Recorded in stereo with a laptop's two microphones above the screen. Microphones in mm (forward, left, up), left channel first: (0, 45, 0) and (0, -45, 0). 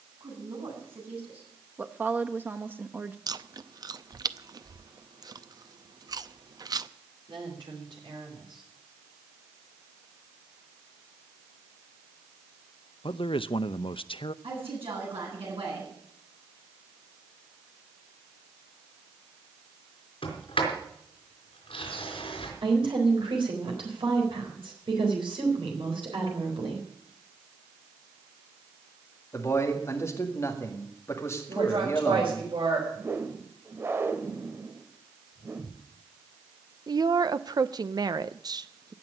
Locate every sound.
0.2 s a woman speaking: 85° right, 9 m
1.8 s a woman speaking: 20° right (ahead or behind), 1.2 m
3.3 s chewing: 45° right (ahead or behind), 0.6 m
7.3 s a woman speaking: 60° right (ahead or behind), 4 m
13.0 s a man speaking: 75° left (ahead or behind), 0.6 m
14.4 s a woman speaking: 85° right, 9 m
20.2 s a sliding door: 75° left (ahead or behind), 4 m
22.6 s a woman speaking: 70° right (ahead or behind), 4 m
29.3 s a man speaking: 30° left (ahead or behind), 2.0 m
31.5 s a woman speaking: 75° right (ahead or behind), 6 m
33.0 s a whoosh: 30° right (ahead or behind), 0.9 m
36.9 s a woman speaking: 45° right (ahead or behind), 0.5 m